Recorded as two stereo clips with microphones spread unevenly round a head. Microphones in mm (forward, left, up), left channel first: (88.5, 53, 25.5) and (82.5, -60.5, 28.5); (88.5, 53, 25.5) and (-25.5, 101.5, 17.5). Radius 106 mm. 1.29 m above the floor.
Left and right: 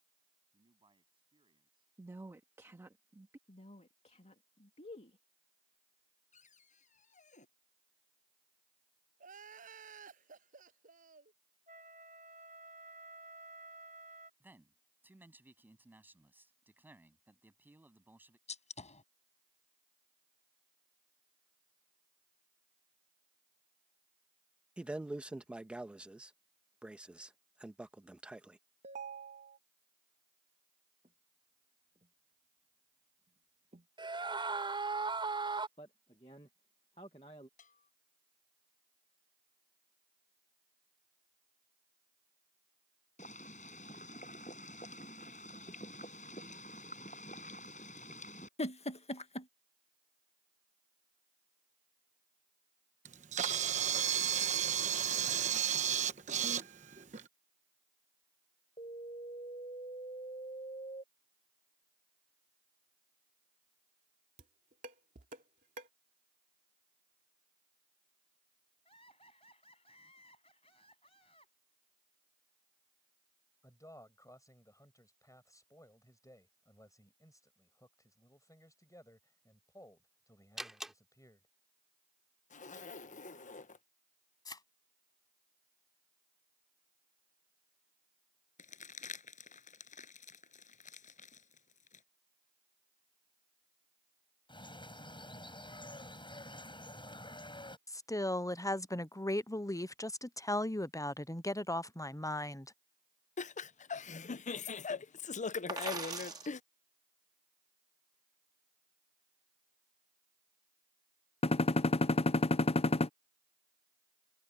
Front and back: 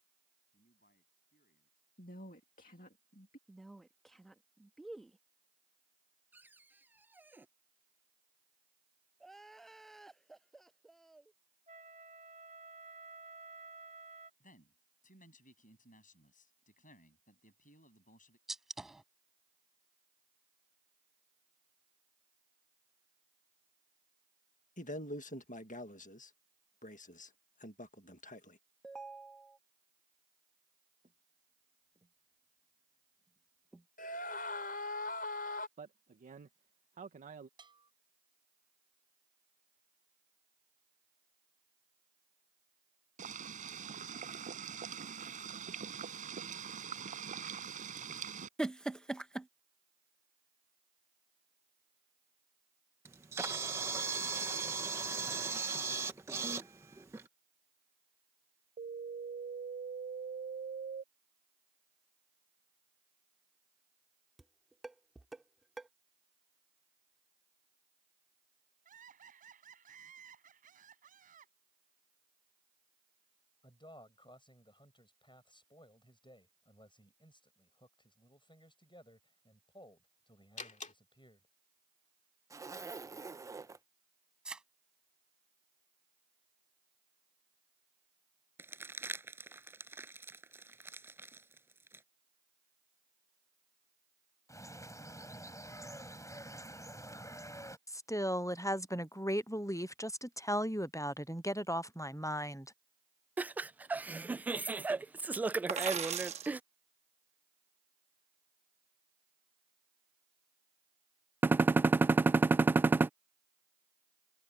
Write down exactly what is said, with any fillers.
You knew by experience. No, it cannot be. No, it cannot be. Then, two Mensheviki internationalists declaring that the appeal of the Bolshevik... He then loosened my gallowses, braces, and buckled them tightly. But, again, how can I... A dog crossing the hunter's path spoiled his day, unless he instantly hooked his little fingers together and pulled till the animal disappeared. Still, it has been a great relief just to tell you about it and get it off my mind. Just looking around wondering.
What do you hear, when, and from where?
0.5 s a man speaking: 50° right
2.0 s a woman speaking: 25° right
3.5 s a woman speaking: 65° left
6.3 s a cupboard door: 80° left
9.2 s crying: 110° right
11.7 s a flute: 145° right
14.4 s a man speaking: 20° right
18.5 s a gunshot: 70° left
24.8 s a man speaking: 10° right
28.8 s a ringtone: 105° right
31.0 s footsteps: 150° right; by 33.9 s 100° right
34.0 s a scream: 50° right
35.8 s a man speaking: 145° left
37.6 s a bell: 105° left
43.2 s boiling: 140° left
48.6 s a giggle: 60° left
53.0 s a camera shutter: 130° right
58.8 s an alarm: 140° left
64.4 s dishes clattering: 115° right
68.8 s laughter: 150° left
73.6 s a man speaking: 25° left
80.6 s a door slam: 5° right
82.5 s a zipper: 90° left
84.5 s a thud: 75° left
88.6 s crumpling: 85° left
94.5 s a bird: 40° left
97.9 s a woman speaking: 35° left
103.4 s laughter: 80° left
105.7 s a dropped coin: 160° right
111.4 s a gunshot: 85° left